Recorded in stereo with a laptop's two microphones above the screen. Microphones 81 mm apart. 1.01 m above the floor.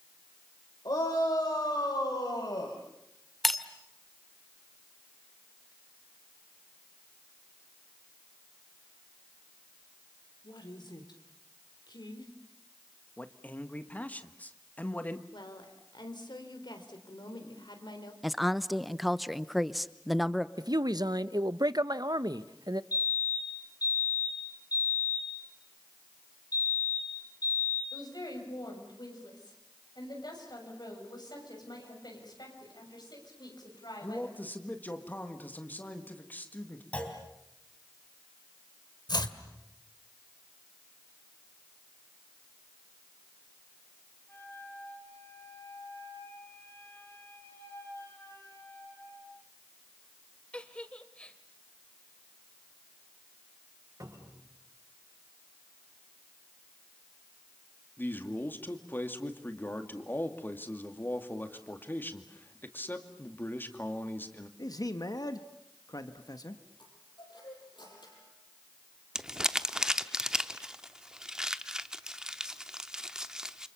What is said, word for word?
What is it, Keith? What angry passions? And what in... Well, and so you guessed it the moment you had my note. As honesty and culture increase, the number of... If you resign, it will break up my army, and then... It was very warm and windless, and the dust on the road was such as might have been expected after six weeks of dry weather. You ought to submit your tongue to some scientific student. These rules took place with regard to all places of lawful exportation, except the British colonies in... Is he mad? Cried the professor.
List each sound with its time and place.
0.8 s a shout: 65° left (ahead or behind), 4 m
3.4 s breaking glass: centre (ahead or behind), 1.6 m
10.4 s a woman speaking: 75° left (ahead or behind), 3.5 m
13.2 s a man speaking: 20° left (ahead or behind), 1.1 m
15.3 s a woman speaking: 80° left, 3.5 m
18.2 s a woman speaking: centre (ahead or behind), 0.8 m
20.6 s a man speaking: 60° right (ahead or behind), 0.7 m
22.9 s a fire alarm: 50° left (ahead or behind), 6.5 m
27.9 s a woman speaking: 65° left (ahead or behind), 6.5 m
34.0 s a man speaking: 25° left (ahead or behind), 1.8 m
36.9 s a clunk: 15° left (ahead or behind), 3.5 m
39.1 s chopping: 70° left (ahead or behind), 1.9 m
44.3 s a flute: 35° left (ahead or behind), 8 m
50.5 s a giggle: 15° left (ahead or behind), 1.9 m
54.0 s a cupboard door: 50° right (ahead or behind), 5.5 m
58.0 s a man speaking: 25° left (ahead or behind), 2.5 m
64.6 s a man speaking: 55° left (ahead or behind), 1.2 m
66.8 s a chime: 75° left (ahead or behind), 6.5 m
69.2 s crumpling: 10° right (ahead or behind), 0.6 m